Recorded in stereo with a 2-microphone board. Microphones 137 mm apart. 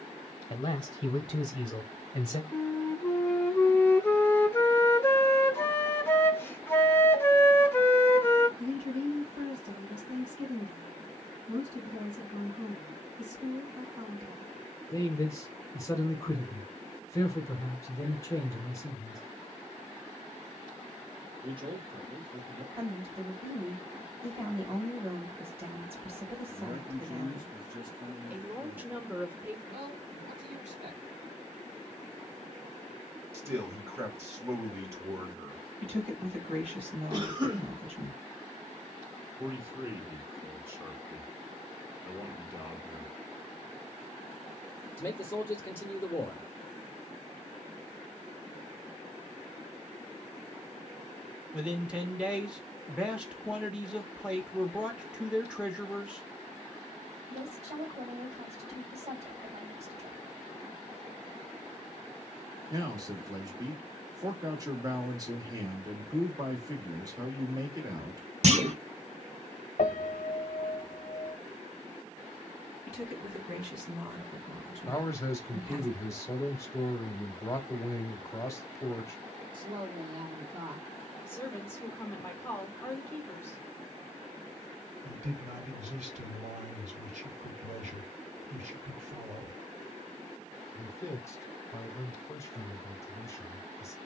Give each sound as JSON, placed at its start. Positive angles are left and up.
{"t": 0.5, "sound": "a man speaking", "side_deg": 35, "distance_m": 1.0}
{"t": 2.5, "sound": "a flute", "side_deg": 15, "distance_m": 0.5}
{"t": 8.6, "sound": "a woman speaking", "side_deg": -40, "distance_m": 2.0}
{"t": 14.9, "sound": "a man speaking", "side_deg": 25, "distance_m": 1.3}
{"t": 21.4, "sound": "a man speaking", "side_deg": -40, "distance_m": 1.2}
{"t": 22.7, "sound": "a woman speaking", "side_deg": -45, "distance_m": 1.9}
{"t": 26.5, "sound": "a man speaking", "side_deg": -40, "distance_m": 2.0}
{"t": 28.3, "sound": "a woman speaking", "side_deg": -15, "distance_m": 0.8}
{"t": 29.7, "sound": "a man speaking", "side_deg": -70, "distance_m": 2.5}
{"t": 33.3, "sound": "a man speaking", "side_deg": -20, "distance_m": 1.6}
{"t": 35.8, "sound": "a woman speaking", "side_deg": -50, "distance_m": 1.9}
{"t": 37.1, "sound": "a cough", "side_deg": -30, "distance_m": 1.4}
{"t": 39.4, "sound": "a man speaking", "side_deg": -20, "distance_m": 1.2}
{"t": 45.0, "sound": "a man speaking", "side_deg": 15, "distance_m": 0.8}
{"t": 51.5, "sound": "a man speaking", "side_deg": -10, "distance_m": 1.0}
{"t": 57.3, "sound": "a woman speaking", "side_deg": -55, "distance_m": 2.0}
{"t": 62.7, "sound": "a man speaking", "side_deg": -30, "distance_m": 1.0}
{"t": 68.4, "sound": "a clunk", "side_deg": -55, "distance_m": 0.7}
{"t": 69.8, "sound": "a piano", "side_deg": 80, "distance_m": 0.7}
{"t": 72.9, "sound": "a woman speaking", "side_deg": -25, "distance_m": 1.7}
{"t": 74.9, "sound": "a man speaking", "side_deg": 20, "distance_m": 0.9}
{"t": 79.5, "sound": "a woman speaking", "side_deg": -40, "distance_m": 1.6}
{"t": 81.2, "sound": "a woman speaking", "side_deg": 15, "distance_m": 1.1}
{"t": 85.0, "sound": "a man speaking", "side_deg": -65, "distance_m": 2.5}
{"t": 90.8, "sound": "a man speaking", "side_deg": 20, "distance_m": 1.0}